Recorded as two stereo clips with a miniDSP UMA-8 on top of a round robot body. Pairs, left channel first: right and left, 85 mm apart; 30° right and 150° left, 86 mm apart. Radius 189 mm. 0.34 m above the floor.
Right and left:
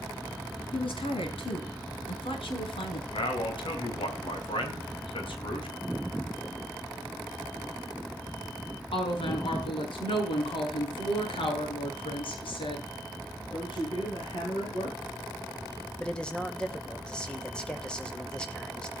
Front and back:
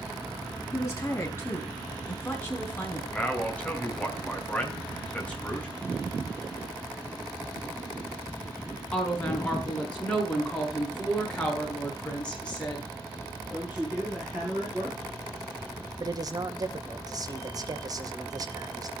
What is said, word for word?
He was tired, too. I thought she would find it. Now I'll tell you what, my friend, said Scrooge. Otto van Arkel, no one called him fool or coward, Lord Prince, said, "Don't you hear the hammer at work?" But it is not difficult to see that skepticism of this kind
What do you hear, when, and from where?
0.7 s a woman speaking: 90° right, 5.5 m; by 3.0 s 100° right, 6 m
3.1 s a man speaking: 105° right, 5.5 m
8.9 s a woman speaking: 110° right, 8 m
13.5 s a man speaking: 125° right, 9 m
16.0 s a man speaking: 170° right, 2.5 m